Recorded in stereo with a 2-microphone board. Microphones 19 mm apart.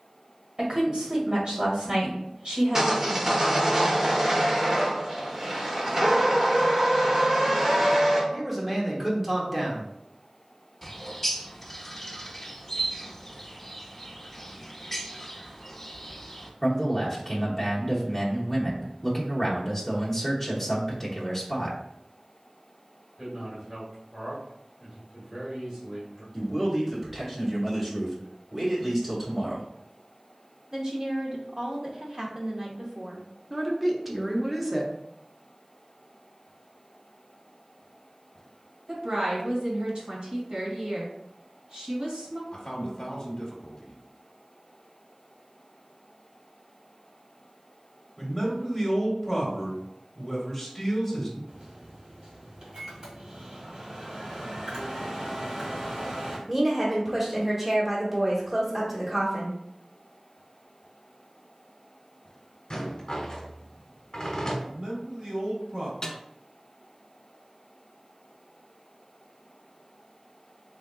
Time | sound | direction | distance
0.6 | a woman speaking | 50° right (ahead or behind) | 1.8 m
2.8 | sawing | 30° right (ahead or behind) | 0.9 m
8.3 | a man speaking | 10° right (ahead or behind) | 0.9 m
10.8 | a bird | 5° left (ahead or behind) | 0.7 m
16.6 | a man speaking | 5° left (ahead or behind) | 0.8 m
23.2 | a man speaking | 25° right (ahead or behind) | 1.4 m
26.3 | a man speaking | 10° right (ahead or behind) | 1.3 m
30.7 | a woman speaking | 35° right (ahead or behind) | 0.8 m
33.5 | a woman speaking | 5° right (ahead or behind) | 0.7 m
38.9 | a woman speaking | 60° right (ahead or behind) | 1.8 m
42.5 | a man speaking | 35° left (ahead or behind) | 1.1 m
48.2 | a man speaking | centre (ahead or behind) | 1.6 m
51.5 | a microwave | 45° right (ahead or behind) | 1.6 m
56.5 | a woman speaking | 15° right (ahead or behind) | 1.2 m
62.7 | a rattle | 35° left (ahead or behind) | 1.3 m
64.6 | a man speaking | 35° right (ahead or behind) | 1.4 m
66.0 | a snare drum | 30° left (ahead or behind) | 0.6 m